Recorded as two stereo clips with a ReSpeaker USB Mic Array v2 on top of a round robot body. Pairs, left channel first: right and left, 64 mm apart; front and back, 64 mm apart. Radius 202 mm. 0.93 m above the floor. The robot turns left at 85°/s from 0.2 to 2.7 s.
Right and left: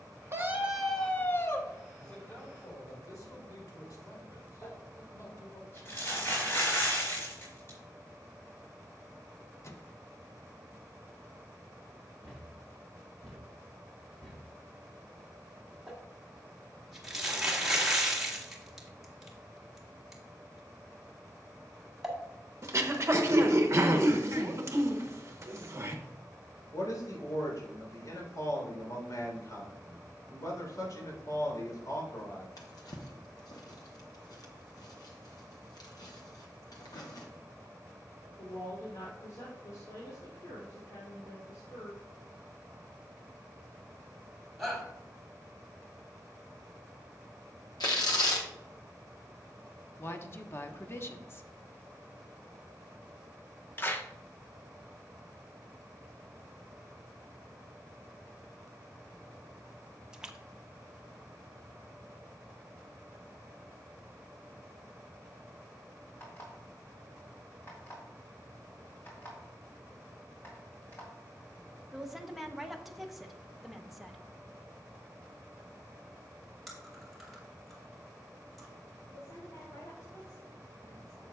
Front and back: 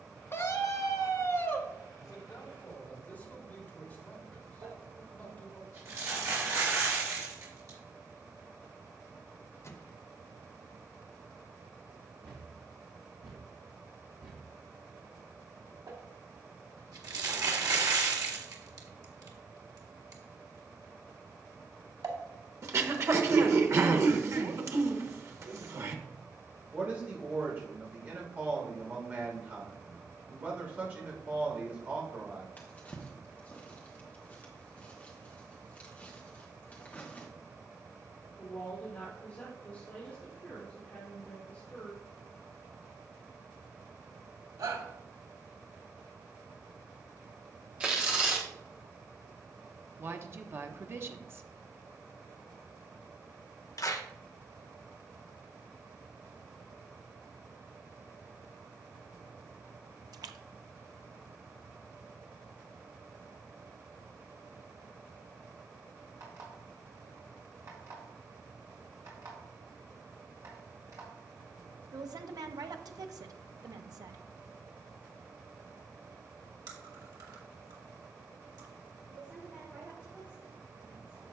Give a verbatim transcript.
What is the origin of the inequality among mankind, and whether such inequality is authorized? The wall did not present the slightest appearance of having been disturbed. Ah. Why did you buy provisions? We'll send a man right up to fix it, the man said.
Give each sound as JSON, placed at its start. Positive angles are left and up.
{"t": 0.3, "sound": "a scream", "azimuth_deg": 45, "distance_m": 2.0}
{"t": 2.0, "sound": "a man speaking", "azimuth_deg": -5, "distance_m": 3.0}
{"t": 4.6, "sound": "crumpling", "azimuth_deg": -140, "distance_m": 4.0}
{"t": 9.6, "sound": "a microwave", "azimuth_deg": -45, "distance_m": 0.7}
{"t": 12.2, "sound": "a thud", "azimuth_deg": -170, "distance_m": 0.7}
{"t": 15.9, "sound": "crumpling", "azimuth_deg": 175, "distance_m": 1.9}
{"t": 22.6, "sound": "throat clearing", "azimuth_deg": 135, "distance_m": 0.9}
{"t": 26.7, "sound": "a man speaking", "azimuth_deg": -115, "distance_m": 3.5}
{"t": 32.6, "sound": "a drawer", "azimuth_deg": -65, "distance_m": 0.9}
{"t": 38.4, "sound": "a woman speaking", "azimuth_deg": -65, "distance_m": 3.0}
{"t": 44.6, "sound": "a shout", "azimuth_deg": 180, "distance_m": 3.5}
{"t": 47.8, "sound": "tearing paper", "azimuth_deg": -105, "distance_m": 1.1}
{"t": 50.0, "sound": "a woman speaking", "azimuth_deg": -135, "distance_m": 1.2}
{"t": 53.8, "sound": "a clap", "azimuth_deg": -35, "distance_m": 0.8}
{"t": 60.1, "sound": "a splash", "azimuth_deg": 170, "distance_m": 0.6}
{"t": 66.2, "sound": "an alarm clock", "azimuth_deg": -145, "distance_m": 2.5}
{"t": 71.9, "sound": "a woman speaking", "azimuth_deg": 175, "distance_m": 1.0}
{"t": 76.7, "sound": "chewing", "azimuth_deg": 180, "distance_m": 2.0}
{"t": 79.1, "sound": "a woman speaking", "azimuth_deg": -115, "distance_m": 3.5}